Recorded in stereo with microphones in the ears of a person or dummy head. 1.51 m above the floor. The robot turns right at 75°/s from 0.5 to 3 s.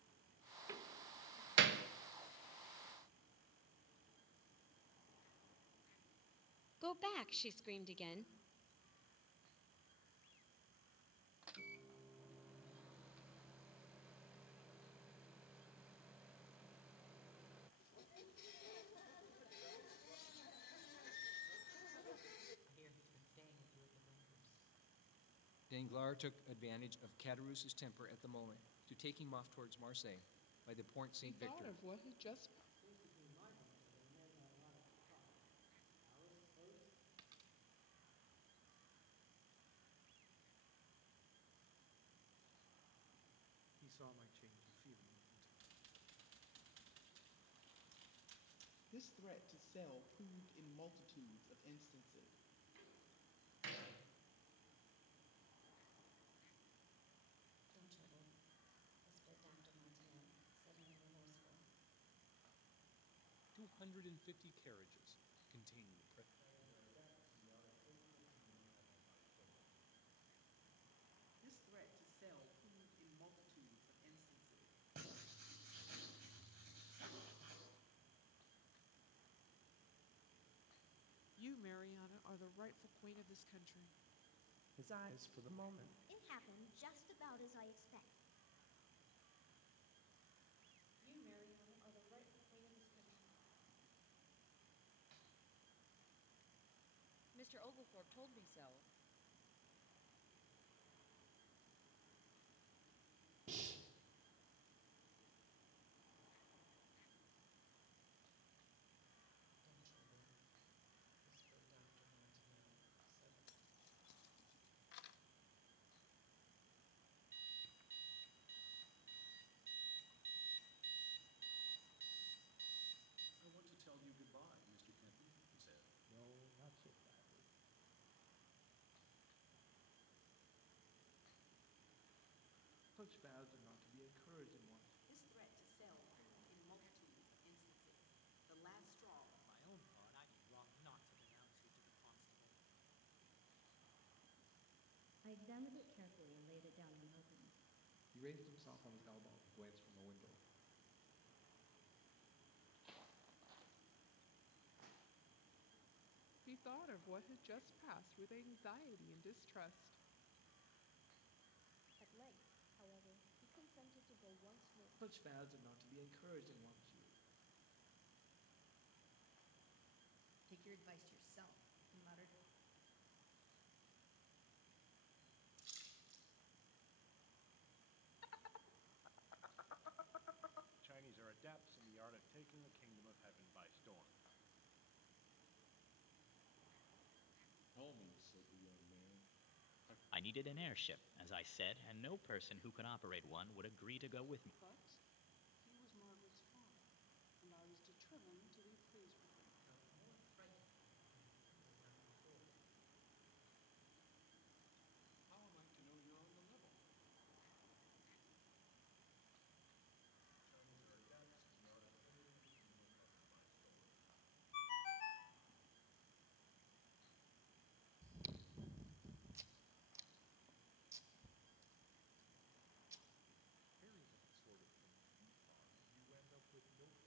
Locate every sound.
0.7 s a door slam: 25° right (ahead or behind), 1.4 m; by 1.9 s 60° right (ahead or behind), 1.4 m
6.8 s a woman speaking: 5° right (ahead or behind), 0.8 m
11.4 s a microwave: 15° right (ahead or behind), 0.7 m
17.8 s a squeak: 50° left (ahead or behind), 1.6 m
22.7 s a woman speaking: 5° left (ahead or behind), 5.5 m
25.7 s a man speaking: 65° left (ahead or behind), 0.9 m
31.2 s a woman speaking: 30° left (ahead or behind), 2 m
32.7 s a man speaking: 40° right (ahead or behind), 5 m
37.2 s a dropped coin: 15° right (ahead or behind), 1.0 m
43.8 s a man speaking: 75° right (ahead or behind), 1.4 m
45.6 s typing on a keyboard: 85° right, 3 m
48.9 s a woman speaking: 35° left (ahead or behind), 1.7 m
52.8 s a door slam: 70° right (ahead or behind), 7.5 m
57.7 s a woman speaking: 40° right (ahead or behind), 5.5 m
63.5 s a man speaking: 20° left (ahead or behind), 0.9 m
66.3 s a man speaking: 45° right (ahead or behind), 6 m
71.4 s a woman speaking: 70° right (ahead or behind), 4 m
75.0 s writing: 55° right (ahead or behind), 7 m
81.4 s a woman speaking: 75° left (ahead or behind), 0.5 m
84.8 s a woman speaking: 45° right (ahead or behind), 1.3 m
86.1 s a woman speaking: 65° left (ahead or behind), 2 m
91.0 s a woman speaking: 20° right (ahead or behind), 7.5 m
95.1 s a snare drum: 60° right (ahead or behind), 2.5 m
97.3 s a woman speaking: 10° left (ahead or behind), 1.2 m
103.5 s breathing: 50° right (ahead or behind), 3.5 m
109.6 s a woman speaking: 60° right (ahead or behind), 5 m
113.5 s keys jangling: 55° left (ahead or behind), 1.2 m
117.3 s an alarm clock: 20° right (ahead or behind), 1.7 m
123.4 s a man speaking: 85° right, 3.5 m
126.1 s a man speaking: 30° right (ahead or behind), 1.2 m
133.0 s a man speaking: 10° right (ahead or behind), 2 m
135.1 s a woman speaking: 85° left, 4 m
139.4 s a man speaking: 60° left (ahead or behind), 1.7 m
145.2 s a woman speaking: 55° right (ahead or behind), 1.8 m
148.1 s a man speaking: 5° right (ahead or behind), 2 m
152.8 s footsteps: centre (ahead or behind), 2.0 m; by 155.0 s 55° right (ahead or behind), 3.5 m
156.5 s a woman speaking: 50° left (ahead or behind), 0.8 m
162.0 s a woman speaking: 5° right (ahead or behind), 1.6 m
165.0 s a man speaking: 65° right (ahead or behind), 2 m
170.5 s a woman speaking: 50° right (ahead or behind), 2.5 m
175.6 s a splash: 75° right (ahead or behind), 7 m
178.2 s laughter: 75° left (ahead or behind), 1.3 m
180.8 s a man speaking: 15° right (ahead or behind), 1.2 m
187.8 s a man speaking: 40° left (ahead or behind), 2 m
190.1 s a man speaking: 30° left (ahead or behind), 0.5 m
194.6 s a woman speaking: 20° left (ahead or behind), 3 m
199.6 s a man speaking: 60° right (ahead or behind), 6 m
205.3 s a man speaking: 40° left (ahead or behind), 3.5 m
210.5 s a man speaking: 80° left, 5.5 m
214.5 s a ringtone: 25° left (ahead or behind), 0.5 m
218.0 s chewing: 20° right (ahead or behind), 1.6 m
223.8 s a man speaking: 60° right (ahead or behind), 2 m